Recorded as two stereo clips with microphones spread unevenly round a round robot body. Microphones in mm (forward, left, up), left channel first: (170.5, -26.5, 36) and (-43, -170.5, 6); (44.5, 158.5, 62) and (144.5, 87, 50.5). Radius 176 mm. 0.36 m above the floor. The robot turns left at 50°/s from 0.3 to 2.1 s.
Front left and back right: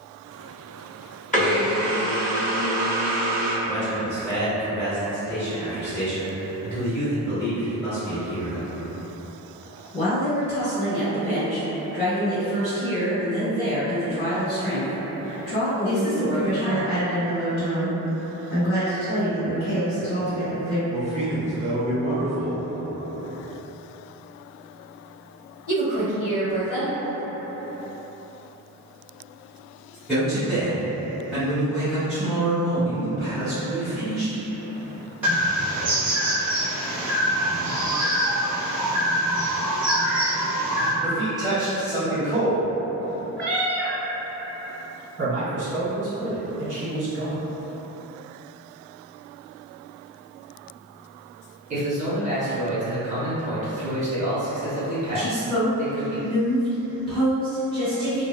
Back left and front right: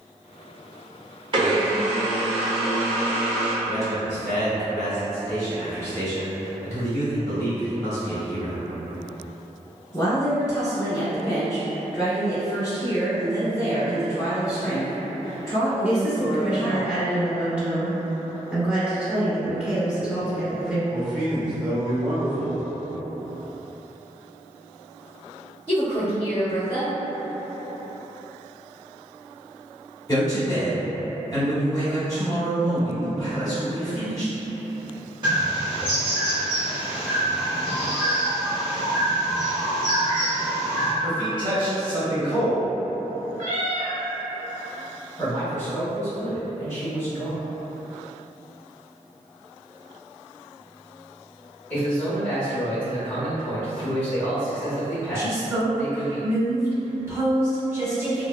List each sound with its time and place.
1.3 s a blender: 25° right, 1.2 m; by 3.5 s 60° right, 1.2 m
3.6 s a man speaking: 120° left, 1.2 m
9.9 s a woman speaking: 90° left, 1.6 m
15.8 s a woman speaking: 25° left, 0.9 m
20.9 s a man speaking: 115° right, 1.1 m
25.7 s a woman speaking: 90° left, 1.2 m
30.1 s a man speaking: 135° left, 1.4 m
35.2 s a bird: 70° right, 1.1 m
41.0 s a man speaking: 45° right, 1.5 m
43.4 s a cat meowing: 60° right, 1.2 m
45.2 s a man speaking: 155° right, 1.3 m
51.7 s a man speaking: 135° right, 1.0 m
55.1 s a woman speaking: 25° right, 1.3 m